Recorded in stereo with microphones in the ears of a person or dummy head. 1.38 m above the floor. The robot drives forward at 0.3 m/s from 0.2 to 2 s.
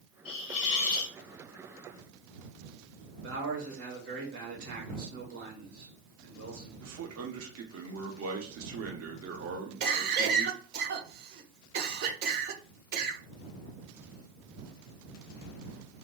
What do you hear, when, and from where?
0.2 s a hiss: 30° left (ahead or behind), 0.7 m; by 1.1 s 50° left (ahead or behind), 0.5 m
3.2 s a man speaking: 55° right (ahead or behind), 0.9 m
6.8 s a man speaking: 70° right (ahead or behind), 0.5 m
9.8 s a cough: 55° right (ahead or behind), 0.6 m